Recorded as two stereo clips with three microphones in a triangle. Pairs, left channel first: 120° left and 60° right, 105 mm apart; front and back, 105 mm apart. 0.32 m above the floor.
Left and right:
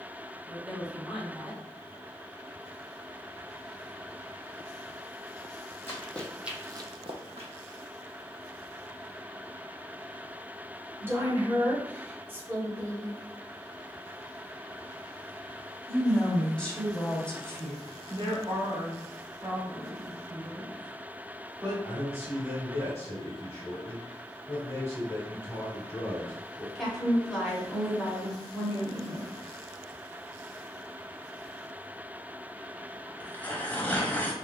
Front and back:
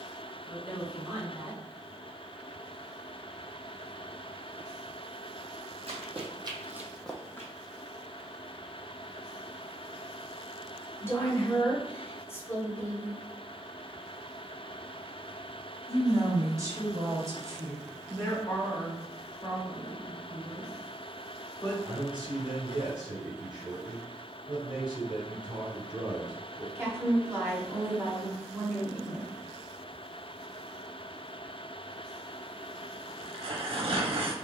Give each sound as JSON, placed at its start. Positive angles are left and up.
{"t": 0.4, "sound": "a woman speaking", "azimuth_deg": -145, "distance_m": 1.7}
{"t": 5.9, "sound": "running footsteps", "azimuth_deg": -175, "distance_m": 1.0}
{"t": 11.0, "sound": "a woman speaking", "azimuth_deg": -25, "distance_m": 1.0}
{"t": 15.9, "sound": "a woman speaking", "azimuth_deg": -170, "distance_m": 1.1}
{"t": 18.1, "sound": "a woman speaking", "azimuth_deg": -30, "distance_m": 1.4}
{"t": 21.8, "sound": "a man speaking", "azimuth_deg": 175, "distance_m": 1.8}
{"t": 26.8, "sound": "a woman speaking", "azimuth_deg": -160, "distance_m": 1.2}
{"t": 33.2, "sound": "tearing paper", "azimuth_deg": -165, "distance_m": 0.7}